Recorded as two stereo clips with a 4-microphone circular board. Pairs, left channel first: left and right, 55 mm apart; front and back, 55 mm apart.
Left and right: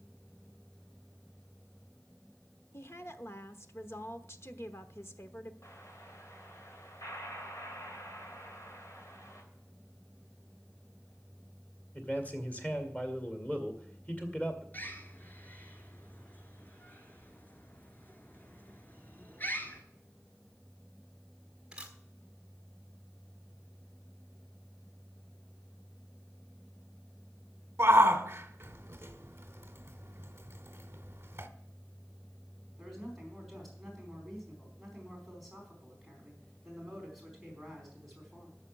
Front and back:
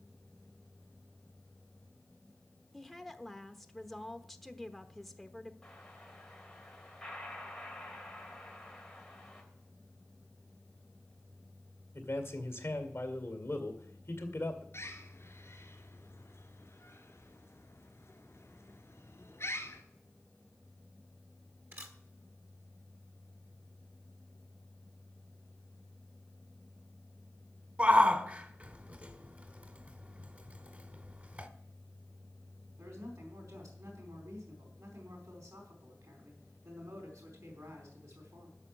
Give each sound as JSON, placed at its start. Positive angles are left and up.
{"t": 2.7, "sound": "a woman speaking", "azimuth_deg": 90, "distance_m": 1.0}
{"t": 5.6, "sound": "an explosion", "azimuth_deg": 80, "distance_m": 3.0}
{"t": 11.9, "sound": "a man speaking", "azimuth_deg": 30, "distance_m": 2.0}
{"t": 14.7, "sound": "a bird", "azimuth_deg": 35, "distance_m": 1.5}
{"t": 21.7, "sound": "a camera shutter", "azimuth_deg": -160, "distance_m": 1.4}
{"t": 27.8, "sound": "a shout", "azimuth_deg": -125, "distance_m": 1.2}
{"t": 32.8, "sound": "a man speaking", "azimuth_deg": 180, "distance_m": 4.5}